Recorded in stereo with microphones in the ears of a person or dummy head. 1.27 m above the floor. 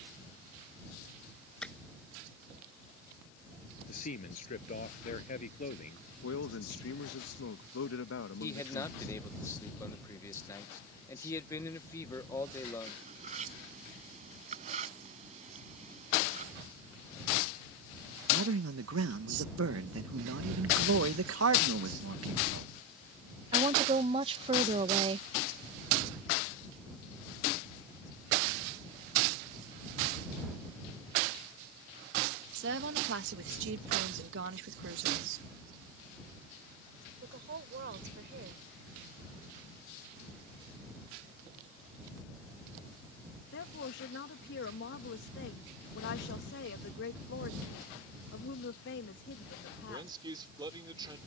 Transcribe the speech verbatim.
The seamen stripped off their heavy clothing. Oils and streamers of smoke floated about among He had not been able to sleep on the previous night, and he had been in a fever all day long. Gathering on the ground was a bird than whom not even Glory the Cardinal was more beautiful. I want to go much further away. Serve on a platter with stewed prawns and garnish with croutons. Look, a whole world for who? Therefore should not appear a marvelous thing what I shall say of the great Florizel, of whom the fame is hidden in the past. Kerensky is flooding the trenches.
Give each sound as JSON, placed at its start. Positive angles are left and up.
{"t": 1.6, "sound": "tapping", "side_deg": 10}
{"t": 3.9, "sound": "a man speaking", "side_deg": 50}
{"t": 6.2, "sound": "a man speaking", "side_deg": 80}
{"t": 8.4, "sound": "a man speaking", "side_deg": 10}
{"t": 12.9, "sound": "cutlery clinking", "side_deg": -45}
{"t": 18.3, "sound": "a man speaking", "side_deg": -75}
{"t": 23.5, "sound": "a woman speaking", "side_deg": -35}
{"t": 32.5, "sound": "a woman speaking", "side_deg": -70}
{"t": 37.2, "sound": "a woman speaking", "side_deg": -70}
{"t": 43.5, "sound": "a woman speaking", "side_deg": 65}
{"t": 49.9, "sound": "a man speaking", "side_deg": -30}